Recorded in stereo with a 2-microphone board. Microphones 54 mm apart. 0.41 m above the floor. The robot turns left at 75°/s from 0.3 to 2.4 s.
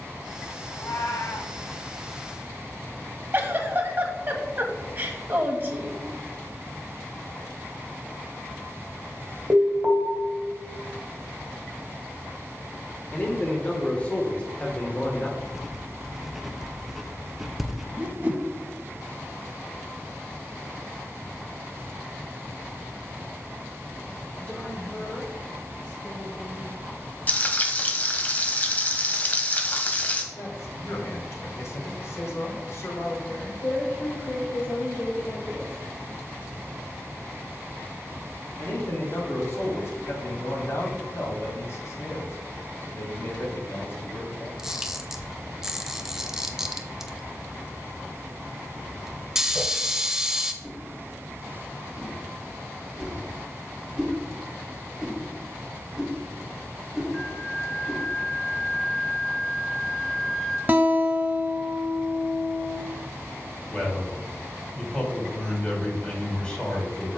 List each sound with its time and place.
0.7 s a cat meowing: 130° left, 1.4 m; by 1.5 s 65° left, 1.4 m
3.3 s a giggle: 35° right (ahead or behind), 1.1 m
9.5 s an alarm: 40° right (ahead or behind), 1.9 m
13.1 s a man speaking: 25° left (ahead or behind), 1.3 m
15.4 s writing: 5° right (ahead or behind), 0.6 m
18.0 s a whoosh: 30° right (ahead or behind), 0.9 m
24.4 s a woman speaking: 35° left (ahead or behind), 1.3 m
27.3 s frying: 30° left (ahead or behind), 1.0 m
30.3 s a man speaking: 55° left (ahead or behind), 1.9 m
33.6 s a woman speaking: 45° left (ahead or behind), 2 m
38.6 s a man speaking: 55° left (ahead or behind), 2.5 m
44.6 s a camera shutter: 10° right (ahead or behind), 0.8 m
50.6 s a whoosh: 5° right (ahead or behind), 2.5 m
57.1 s a flute: 10° left (ahead or behind), 0.7 m
60.7 s a guitar: 30° right (ahead or behind), 0.9 m
63.7 s a man speaking: 20° left (ahead or behind), 3 m